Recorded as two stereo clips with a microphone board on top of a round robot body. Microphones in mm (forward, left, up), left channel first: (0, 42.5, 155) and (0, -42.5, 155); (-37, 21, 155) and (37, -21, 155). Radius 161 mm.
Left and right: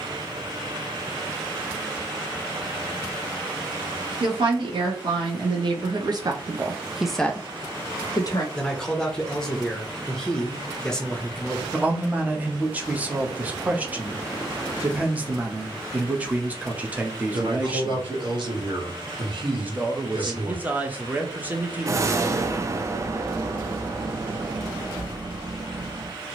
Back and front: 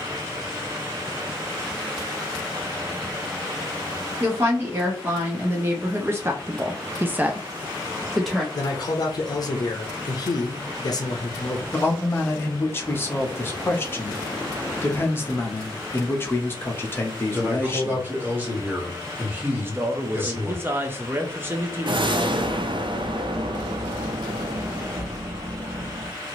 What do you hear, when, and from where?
4.2 s a woman speaking: 100° right, 1.6 m; by 8.4 s 65° left, 1.0 m
8.6 s a man speaking: 170° left, 0.8 m
11.7 s a man speaking: 155° right, 1.0 m
17.3 s a man speaking: 100° right, 1.6 m
19.6 s a man speaking: 45° right, 0.8 m
21.9 s a whoosh: 40° right, 0.6 m